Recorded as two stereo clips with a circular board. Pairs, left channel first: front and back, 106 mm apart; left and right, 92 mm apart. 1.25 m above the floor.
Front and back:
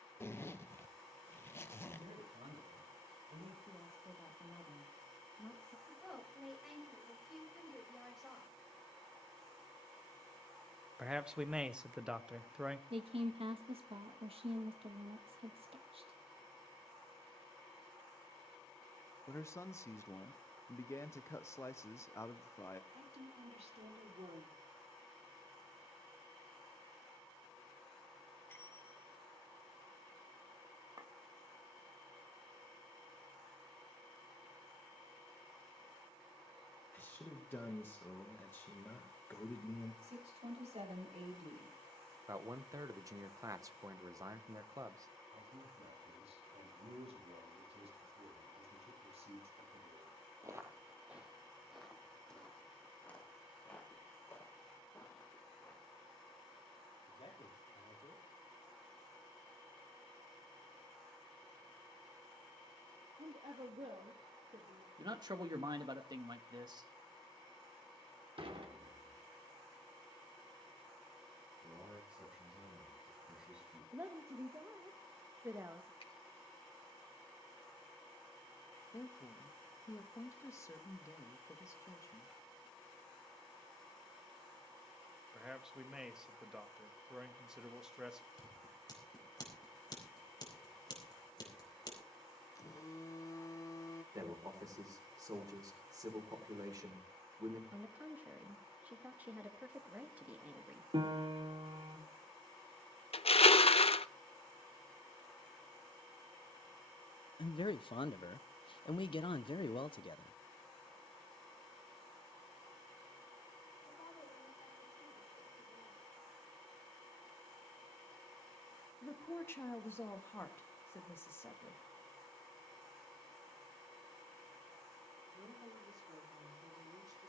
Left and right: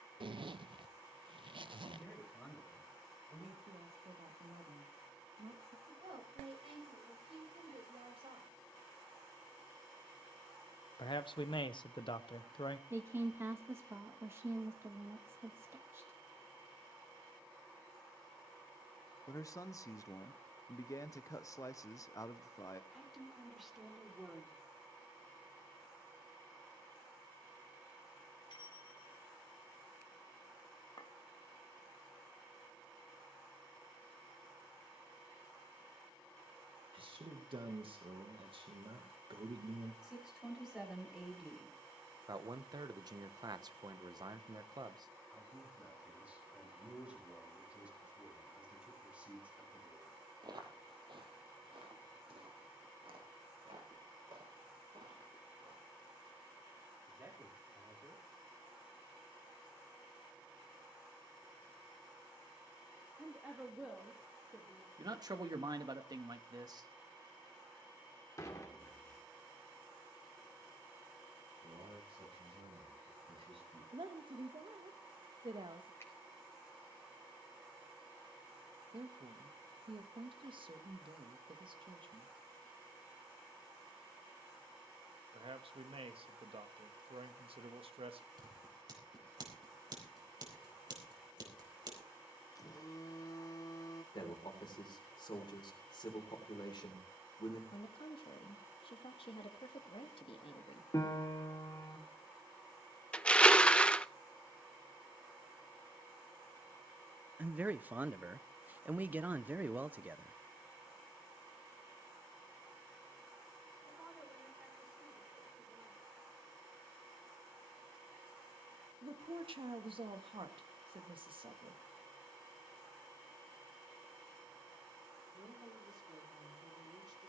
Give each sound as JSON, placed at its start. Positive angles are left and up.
{"t": 0.2, "sound": "a zipper", "azimuth_deg": -65, "distance_m": 0.6}
{"t": 1.8, "sound": "a man speaking", "azimuth_deg": 175, "distance_m": 7.5}
{"t": 3.7, "sound": "a woman speaking", "azimuth_deg": -85, "distance_m": 1.7}
{"t": 5.9, "sound": "a woman speaking", "azimuth_deg": -95, "distance_m": 5.5}
{"t": 11.0, "sound": "a man speaking", "azimuth_deg": 100, "distance_m": 0.7}
{"t": 12.9, "sound": "a woman speaking", "azimuth_deg": -155, "distance_m": 1.1}
{"t": 19.3, "sound": "a man speaking", "azimuth_deg": 55, "distance_m": 0.8}
{"t": 22.9, "sound": "a woman speaking", "azimuth_deg": -175, "distance_m": 3.0}
{"t": 28.5, "sound": "a bell", "azimuth_deg": 65, "distance_m": 2.5}
{"t": 31.0, "sound": "a clink", "azimuth_deg": 130, "distance_m": 1.3}
{"t": 36.9, "sound": "a man speaking", "azimuth_deg": -70, "distance_m": 1.5}
{"t": 40.0, "sound": "a woman speaking", "azimuth_deg": -170, "distance_m": 8.0}
{"t": 42.3, "sound": "a man speaking", "azimuth_deg": -125, "distance_m": 1.0}
{"t": 45.3, "sound": "a man speaking", "azimuth_deg": -165, "distance_m": 6.0}
{"t": 50.4, "sound": "footsteps", "azimuth_deg": -125, "distance_m": 2.5}
{"t": 57.1, "sound": "a man speaking", "azimuth_deg": -30, "distance_m": 3.5}
{"t": 63.2, "sound": "a woman speaking", "azimuth_deg": -165, "distance_m": 2.0}
{"t": 65.0, "sound": "a man speaking", "azimuth_deg": -130, "distance_m": 1.4}
{"t": 68.4, "sound": "dishes clattering", "azimuth_deg": 145, "distance_m": 2.0}
{"t": 71.6, "sound": "a man speaking", "azimuth_deg": -100, "distance_m": 10.0}
{"t": 73.9, "sound": "a woman speaking", "azimuth_deg": -115, "distance_m": 1.2}
{"t": 76.0, "sound": "a finger snap", "azimuth_deg": 30, "distance_m": 3.0}
{"t": 78.9, "sound": "a woman speaking", "azimuth_deg": -60, "distance_m": 1.5}
{"t": 85.3, "sound": "a man speaking", "azimuth_deg": -95, "distance_m": 1.4}
{"t": 88.4, "sound": "scissors", "azimuth_deg": -50, "distance_m": 4.5}
{"t": 92.5, "sound": "a phone buzzing", "azimuth_deg": 50, "distance_m": 0.7}
{"t": 94.1, "sound": "a man speaking", "azimuth_deg": 125, "distance_m": 3.5}
{"t": 97.7, "sound": "a woman speaking", "azimuth_deg": 105, "distance_m": 2.0}
{"t": 100.9, "sound": "a piano", "azimuth_deg": 145, "distance_m": 2.5}
{"t": 103.1, "sound": "crushing", "azimuth_deg": 15, "distance_m": 0.5}
{"t": 107.4, "sound": "a man speaking", "azimuth_deg": -20, "distance_m": 0.5}
{"t": 113.8, "sound": "a woman speaking", "azimuth_deg": -10, "distance_m": 4.0}
{"t": 119.0, "sound": "a woman speaking", "azimuth_deg": -70, "distance_m": 1.4}
{"t": 125.3, "sound": "a woman speaking", "azimuth_deg": -130, "distance_m": 3.0}